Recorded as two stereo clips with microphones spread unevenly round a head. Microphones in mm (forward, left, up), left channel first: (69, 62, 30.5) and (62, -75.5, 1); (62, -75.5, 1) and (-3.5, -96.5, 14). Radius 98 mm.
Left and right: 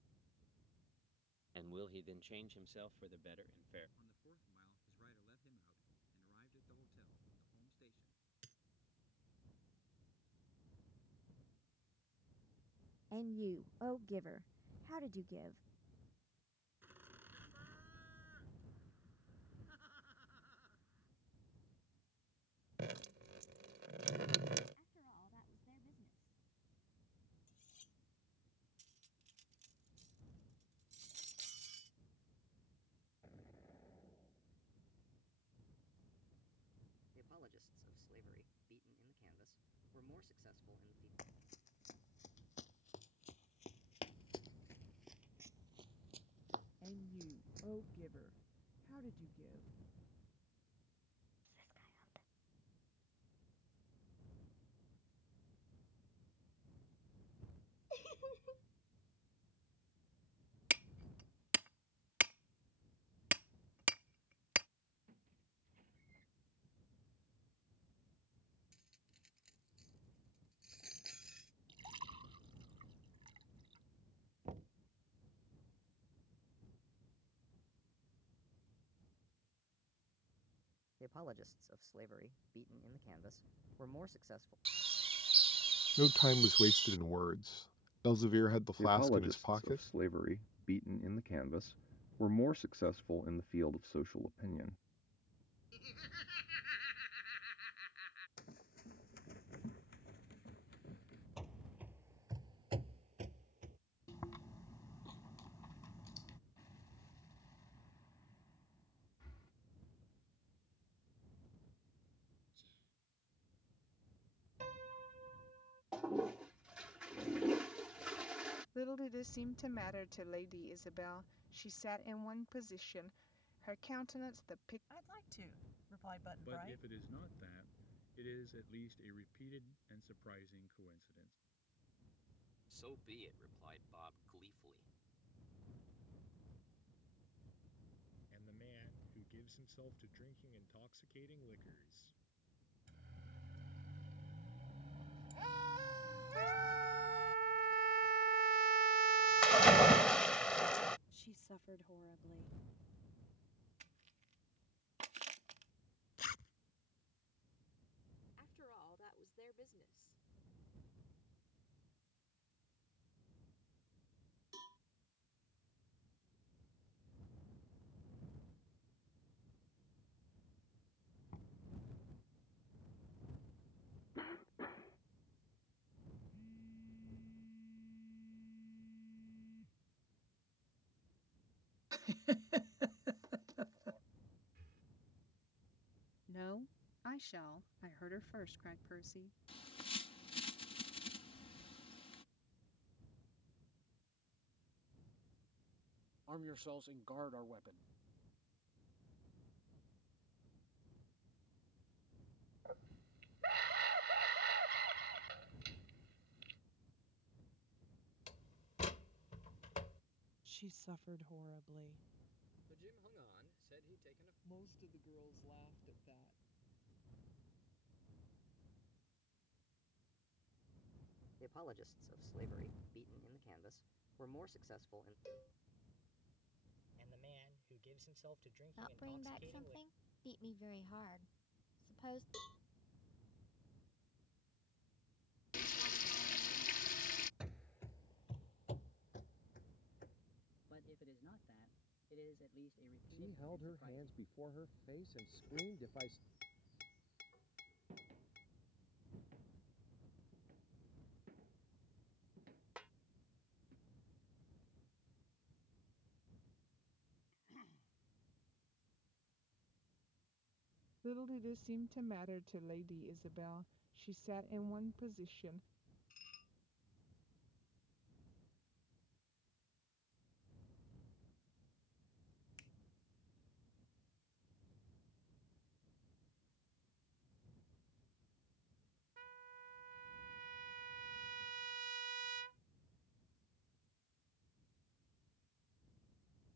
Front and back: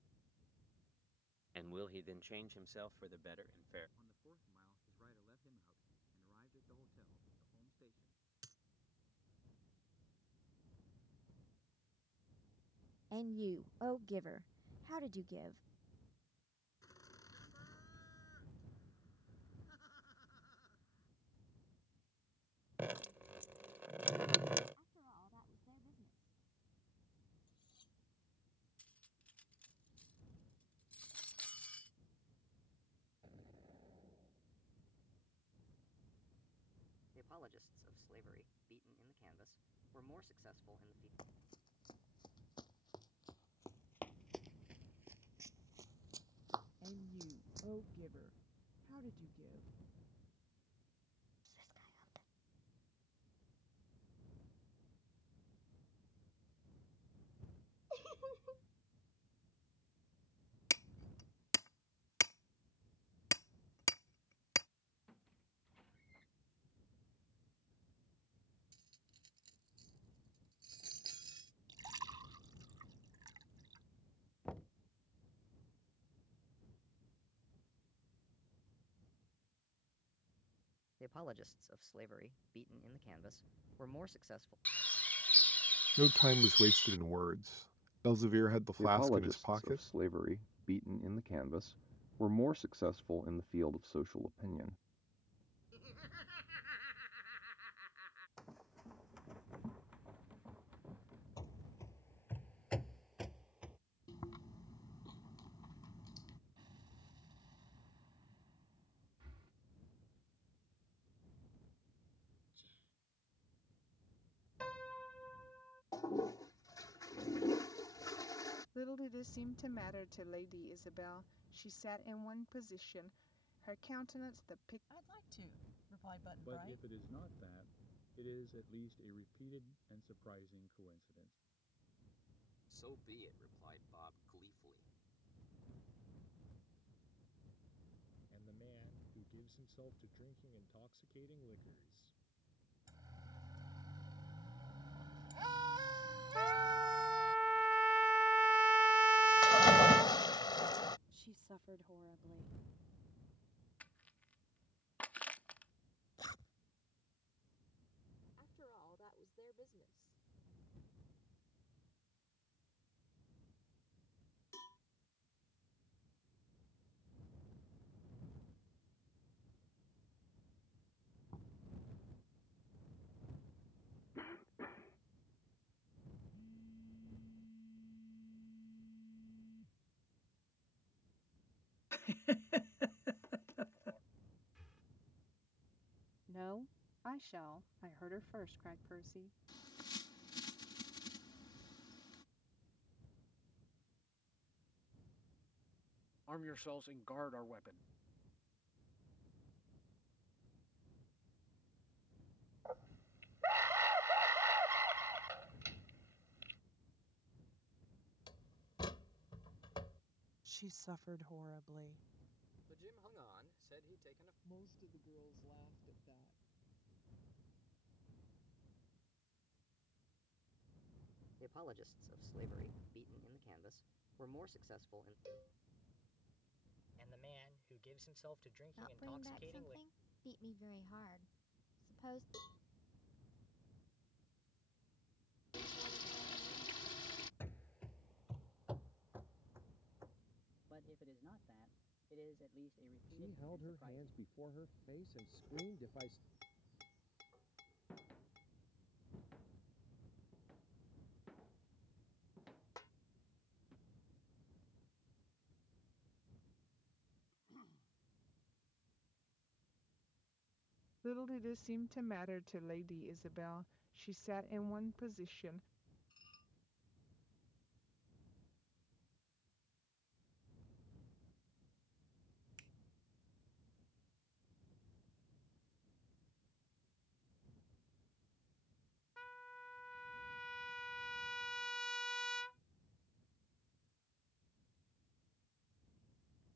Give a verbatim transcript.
And will he then change himself for the better and fare? On the fourth mile, his rider let him out and arrived at the hotel, the home station. And you, O giver, how did you give? After all, that was their business. The apologists of slavery, beaten in the canvas, were more successful in the field. And you, O giver, how did you give? Is this guy on the... The apologists of slavery, beaten in the canvas, were more successful. No time was wasted in words. Elzevir had the flask in his pocket. The apologists of slavery, beaten in the canvas, were more successful in the field of social opinion. Little did it seem to matter to Lady Isabel. She sat in one position, her countenance the pic... I'd like to, replied Button Bright. But if it is not that, it is at least a repeated and surprising coincidence. So be it, replied Bob gleefully. And the man who gives himself to drinking intoxicating liquors. She suffered horribly. After all, that was their business. No, I shall. I heard her first, cried Percy. Arm yourselves and guard our weapon. She suffered horribly. But Jim hung on, said he'd taken a... Most of the girls laughed at that. The apologists of slavery, beaten in the canvas, were more successful in... And the man who gives himself to drinking Not intoxicating... Bring back something? Beat me very hard. Suppose... But if it is not that, it is at least a repeated... She held her hands before her face and screamed if I... Little did it seem to matter to Lady Isabel. She sat in one position.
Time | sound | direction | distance
1.6 | a man speaking | 75° right | ?
4.0 | a man speaking | 120° left | ?
8.4 | a dropped coin | 150° right | ?
13.1 | a woman speaking | 145° right | ?
16.8 | laughter | 15° right | ?
22.8 | dripping | 110° right | ?
24.8 | a woman speaking | 145° left | ?
27.5 | cutlery clinking | 60° left | ?
28.8 | cutlery clinking | 55° right | ?
33.2 | an explosion | 165° left | ?
37.1 | a man speaking | 100° right | ?
41.2 | running footsteps | 60° left | ?
46.8 | a woman speaking | straight behind | ?
51.5 | whispering | 155° right | ?
57.9 | a giggle | 130° left | ?
60.7 | hammering | 15° right | ?
65.1 | a squeak | 70° right | ?
68.7 | cutlery clinking | straight behind | ?
71.7 | a splash | 165° right | ?
74.5 | knocking | 55° right | ?
81.0 | a man speaking | 65° right | ?
84.7 | a bird | 50° right | ?
86.0 | a man speaking | 150° left | ?
88.8 | a man speaking | 135° left | ?
95.7 | laughter | 120° left | ?
98.4 | running footsteps | 110° left | ?
101.4 | running footsteps | 5° left | ?
104.1 | chewing | 45° left | ?
106.6 | an explosion | 160° left | ?
109.2 | breathing | 160° left | ?
112.5 | whispering | 100° right | ?
114.6 | a piano | 60° right | ?
115.9 | a toilet flushing | 10° right | ?
118.8 | a woman speaking | 20° left | ?
124.9 | a woman speaking | 15° left | ?
126.5 | a man speaking | 80° left | ?
132.7 | a man speaking | 10° right | ?
138.3 | a man speaking | 60° left | ?
142.9 | a siren | 135° right | ?
146.3 | a trumpet | 90° right | ?
149.4 | a splash | 5° left | ?
151.1 | a woman speaking | 145° left | ?
153.8 | crushing | 55° right | ?
156.2 | a zipper | 85° left | ?
158.4 | a woman speaking | 65° left | ?
164.5 | a cowbell | 30° right | ?
171.3 | knocking | 70° left | ?
174.2 | a cough | 20° left | ?
176.3 | a phone buzzing | 20° left | ?
181.9 | a giggle | 30° right | ?
184.6 | breathing | 80° right | ?
186.3 | a woman speaking | 115° left | ?
189.5 | a bird | 35° left | ?
196.3 | a man speaking | 50° right | ?
202.7 | a scream | 115° right | ?
208.3 | a door slam | 50° left | ?
210.4 | a woman speaking | 125° right | ?
212.7 | a man speaking | 130° right | ?
214.4 | a woman speaking | 45° left | ?
221.4 | a man speaking | 160° left | ?
225.2 | a cowbell | 160° left | ?
227.0 | a man speaking | 60° right | ?
228.8 | a woman speaking | 30° left | ?
232.3 | a cowbell | straight ahead | ?
235.5 | frying | 70° left | ?
237.4 | running footsteps | 15° left | ?
240.7 | a man speaking | 120° left | ?
243.1 | a man speaking | 30° left | ?
245.2 | a clink | 125° left | ?
247.9 | footsteps | 55° right | ?
252.8 | a snare drum | 15° right | ?
257.3 | a cough | 55° left | ?
261.0 | a woman speaking | 75° right | ?
266.1 | dishes clattering | 70° left | ?
272.6 | a finger snap | 160° left | ?
279.2 | a trumpet | 70° right | ?